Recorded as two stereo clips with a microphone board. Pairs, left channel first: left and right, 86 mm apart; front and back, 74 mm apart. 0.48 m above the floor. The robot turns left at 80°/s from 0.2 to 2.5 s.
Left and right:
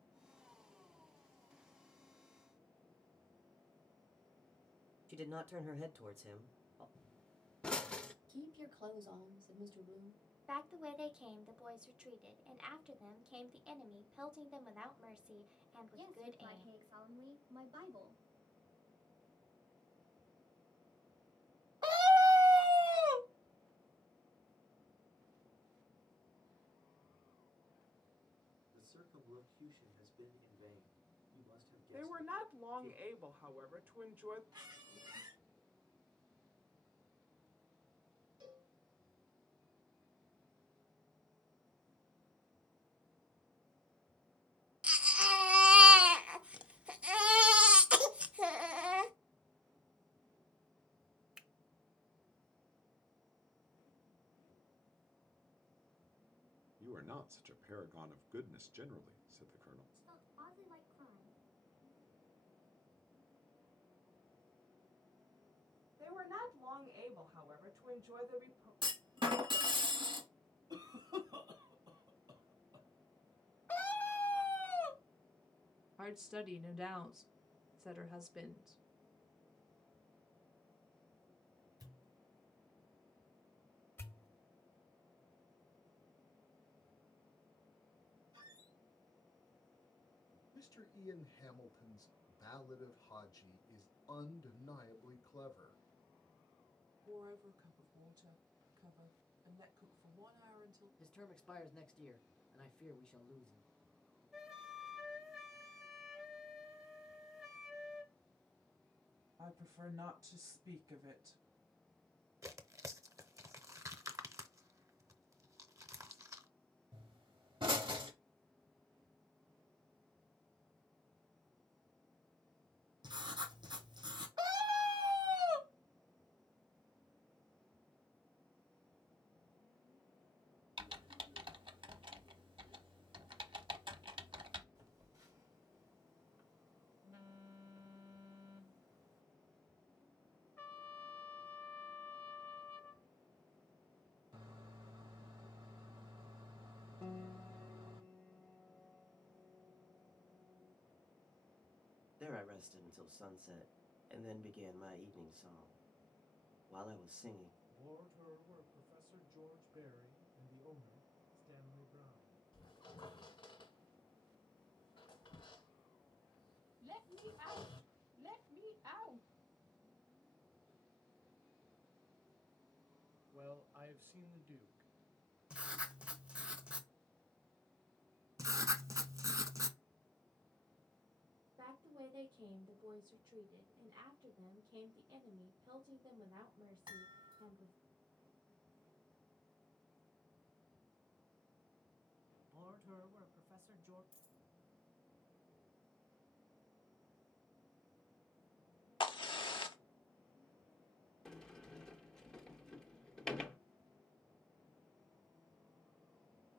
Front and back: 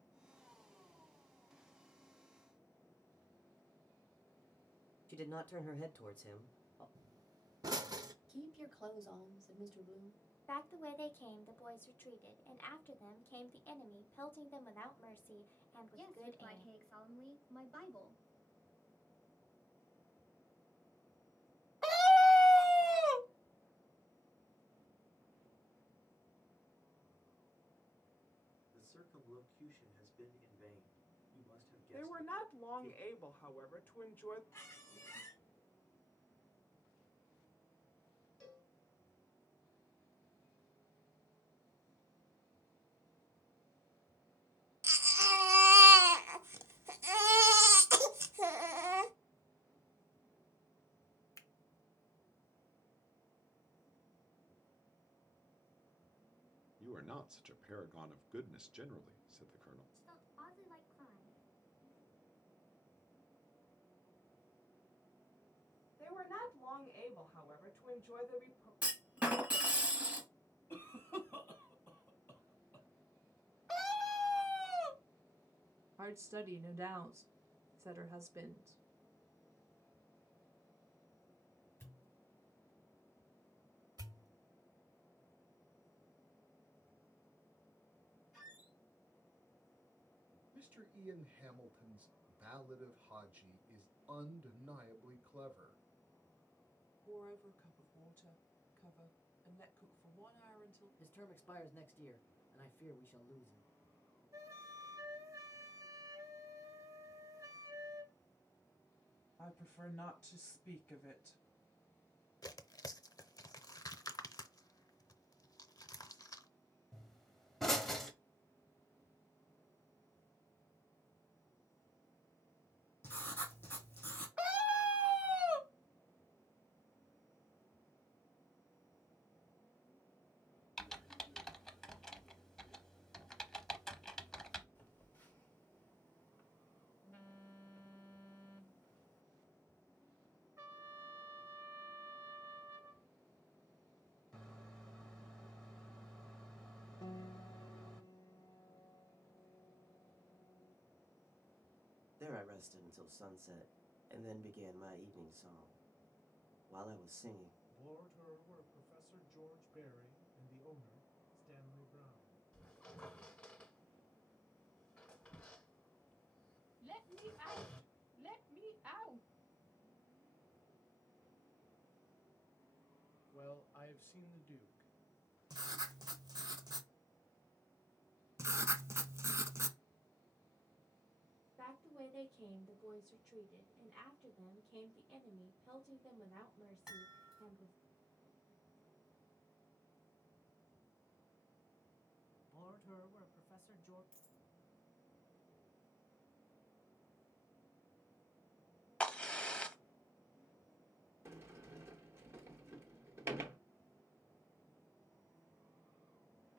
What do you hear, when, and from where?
5.1 s a man speaking: 45° right, 0.8 m
7.0 s a pop: 170° left, 0.6 m
8.3 s a woman speaking: 95° right, 2.5 m
10.5 s a woman speaking: 20° right, 1.0 m
15.9 s a woman speaking: 80° right, 2 m
21.8 s a scream: 90° right, 1.5 m
28.7 s a man speaking: 75° right, 3.5 m
31.9 s a woman speaking: 40° right, 0.9 m
34.5 s a squeak: 55° right, 1.1 m
38.4 s a cowbell: 80° right, 2.5 m
44.8 s a baby crying: 155° right, 0.5 m
51.4 s a finger snap: 15° right, 0.7 m
56.8 s a man speaking: 105° right, 0.7 m
59.9 s a woman speaking: 85° right, 3 m
66.0 s a woman speaking: 60° right, 1.6 m
68.8 s a clunk: 105° right, 1.2 m
70.7 s a cough: 65° right, 3 m
73.7 s a scream: 80° left, 1.2 m
76.0 s a woman speaking: 170° right, 0.8 m
81.8 s a pop: 60° right, 2 m
84.0 s a pop: 155° left, 1.4 m
88.3 s a squeak: 90° right, 3 m
90.5 s a man speaking: 120° left, 1.1 m
97.0 s a woman speaking: 65° right, 2 m
101.0 s a man speaking: 20° left, 1.1 m
104.3 s a flute: 175° right, 1.5 m
109.4 s a woman speaking: 70° right, 2.5 m
112.4 s tearing paper: 35° right, 0.6 m
116.9 s a pop: 85° right, 1.2 m
123.0 s writing: 65° right, 3 m
124.4 s a scream: 110° right, 1.4 m
130.8 s typing on a keyboard: 80° right, 0.7 m
134.8 s a phone buzzing: 55° right, 1.0 m
140.6 s a trumpet: 145° left, 0.8 m
144.3 s a microwave: 80° right, 1.4 m
147.0 s a piano: 20° left, 0.5 m
152.2 s a man speaking: 155° right, 1.0 m
157.7 s a man speaking: 90° right, 2.5 m
162.5 s a squeak: 75° left, 1.0 m
166.8 s a woman speaking: 110° right, 1.3 m
173.3 s a man speaking: 40° right, 0.9 m
175.5 s writing: 165° right, 1.1 m
178.4 s writing: 135° right, 0.6 m
181.6 s a woman speaking: 85° right, 2.5 m
186.9 s a chime: 90° right, 3 m
192.5 s a man speaking: 45° right, 1.3 m
194.1 s a dropped coin: 80° right, 3 m
199.0 s a crack: 75° left, 0.6 m
201.2 s a sliding door: 170° left, 0.9 m